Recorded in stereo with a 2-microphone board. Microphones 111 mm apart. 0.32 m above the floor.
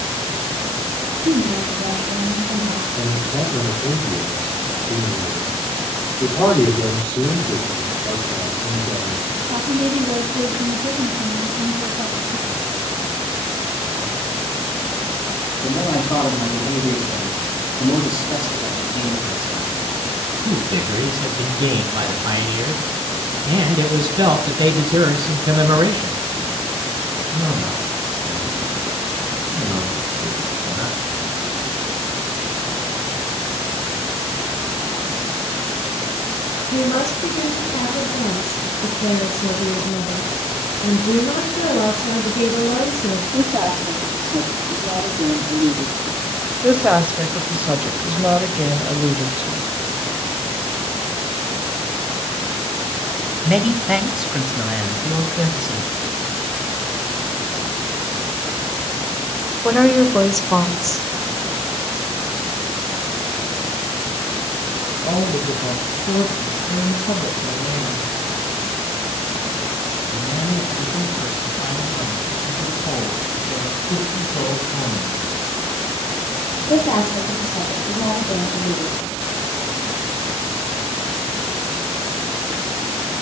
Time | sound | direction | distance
1.2 | a woman speaking | 65° right (ahead or behind) | 4.5 m
3.0 | a man speaking | 20° left (ahead or behind) | 9 m
9.5 | a woman speaking | 55° right (ahead or behind) | 1.9 m
15.6 | a man speaking | 30° left (ahead or behind) | 7.5 m
20.4 | a man speaking | 45° right (ahead or behind) | 3.5 m
27.3 | a man speaking | 20° right (ahead or behind) | 4.5 m
36.7 | a woman speaking | 65° left (ahead or behind) | 5 m
43.3 | a woman speaking | 25° right (ahead or behind) | 10 m
46.6 | a woman speaking | 15° right (ahead or behind) | 1.2 m
53.4 | a man speaking | 5° right (ahead or behind) | 1.5 m
59.6 | a woman speaking | 5° left (ahead or behind) | 1.0 m
65.0 | a woman speaking | 70° left (ahead or behind) | 4 m
70.1 | a man speaking | 60° left (ahead or behind) | 3 m
76.7 | a woman speaking | 45° left (ahead or behind) | 7.5 m